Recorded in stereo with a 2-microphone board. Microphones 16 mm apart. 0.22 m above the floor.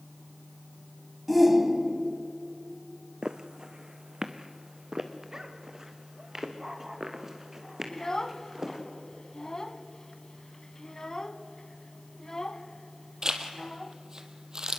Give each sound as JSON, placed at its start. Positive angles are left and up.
{"t": 1.3, "sound": "a shout", "side_deg": 0, "distance_m": 1.1}
{"t": 3.2, "sound": "footsteps", "side_deg": -45, "distance_m": 0.9}
{"t": 7.9, "sound": "a child speaking", "side_deg": 35, "distance_m": 1.1}
{"t": 13.2, "sound": "a zipper", "side_deg": -30, "distance_m": 1.6}